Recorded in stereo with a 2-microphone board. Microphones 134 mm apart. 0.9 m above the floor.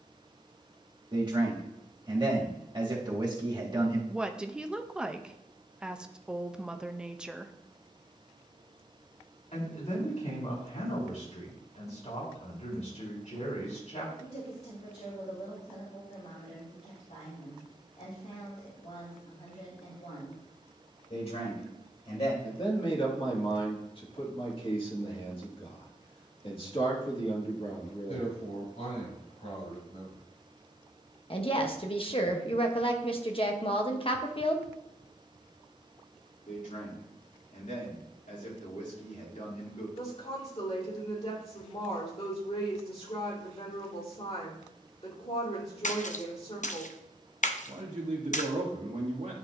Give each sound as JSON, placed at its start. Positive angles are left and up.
{"t": 1.1, "sound": "a man speaking", "side_deg": -35, "distance_m": 2.0}
{"t": 4.1, "sound": "a woman speaking", "side_deg": -5, "distance_m": 0.5}
{"t": 9.5, "sound": "a man speaking", "side_deg": 60, "distance_m": 3.5}
{"t": 14.2, "sound": "a woman speaking", "side_deg": 65, "distance_m": 2.5}
{"t": 21.1, "sound": "a man speaking", "side_deg": 50, "distance_m": 3.5}
{"t": 22.4, "sound": "a man speaking", "side_deg": 40, "distance_m": 1.9}
{"t": 28.1, "sound": "a man speaking", "side_deg": 60, "distance_m": 3.0}
{"t": 31.3, "sound": "a woman speaking", "side_deg": 45, "distance_m": 0.9}
{"t": 36.5, "sound": "a man speaking", "side_deg": 70, "distance_m": 2.5}
{"t": 40.0, "sound": "a woman speaking", "side_deg": 50, "distance_m": 3.0}
{"t": 45.8, "sound": "a splash", "side_deg": 65, "distance_m": 0.6}
{"t": 47.7, "sound": "a man speaking", "side_deg": -65, "distance_m": 1.8}